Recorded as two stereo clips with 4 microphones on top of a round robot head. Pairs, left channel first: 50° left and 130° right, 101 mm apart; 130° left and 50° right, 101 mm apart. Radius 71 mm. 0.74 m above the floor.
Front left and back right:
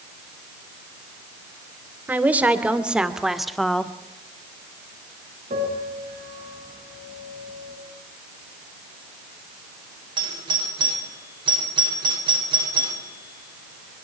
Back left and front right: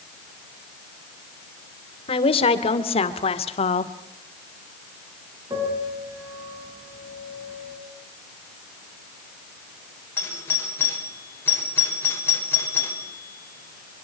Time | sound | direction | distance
2.1 | a woman speaking | 160° left | 3 m
5.5 | a piano | 110° right | 6.5 m
10.2 | a doorbell | 165° right | 5 m